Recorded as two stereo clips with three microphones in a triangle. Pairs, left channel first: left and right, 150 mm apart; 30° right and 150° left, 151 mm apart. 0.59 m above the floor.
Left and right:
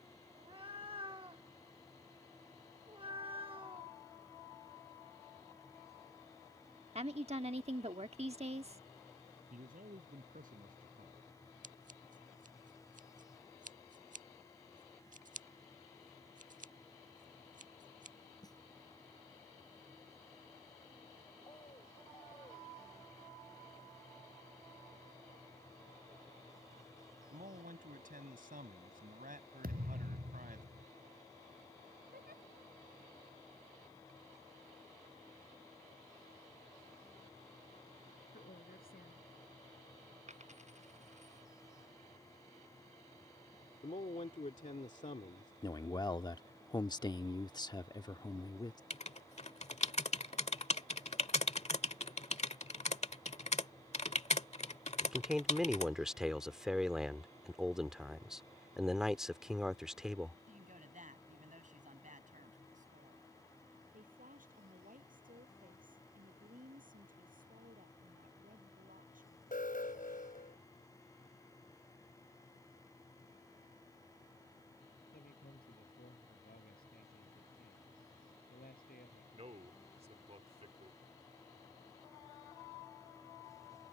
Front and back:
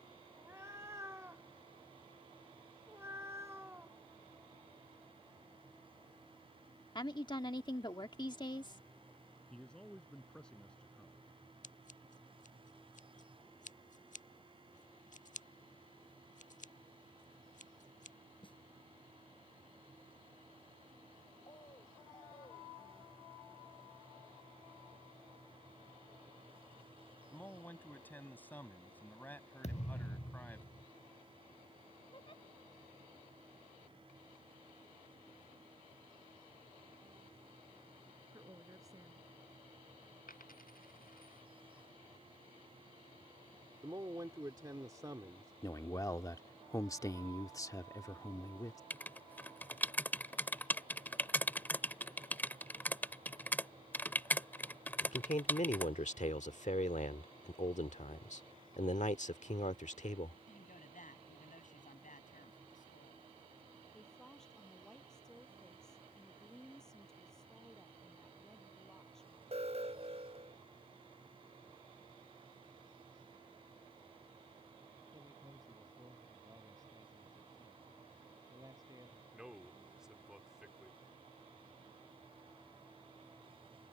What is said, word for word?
Haven't you done anything but work these days? He has always been pressing us to come. The mole went to attend the summons, and the rat heard him utter a cry of The mole went to attend the summons, knowing well that homestaying youths have ever homely wit. It contained many wondrous tales of fairyland and olden times, and the knights of King Arthur's Table. You can go to that, even though she's on bad terms with the school. They flashed on the white, still face, and the gleam seemed to be swallowed up in that red blotch. No, said Buck thickly.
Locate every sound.
0.3 s a cat meowing: 135° right
7.0 s a woman speaking: 75° right
9.5 s a man speaking: 115° right
11.6 s scissors: 60° right
18.4 s a snare drum: 25° left
21.4 s a bird: 30° left
27.3 s a man speaking: 110° right
29.6 s a thud: 70° right
32.1 s a giggle: 85° right
38.3 s a woman speaking: 85° left
40.3 s a dropped coin: 50° right
43.8 s a man speaking: 90° left
45.6 s a man speaking: 35° left
48.9 s writing: 50° left
55.0 s a man speaking: 5° right
60.5 s a woman speaking: 60° right
63.9 s a woman speaking: 115° right
69.5 s an alarm: 105° left
75.1 s a man speaking: 85° left
79.3 s a man speaking: 125° right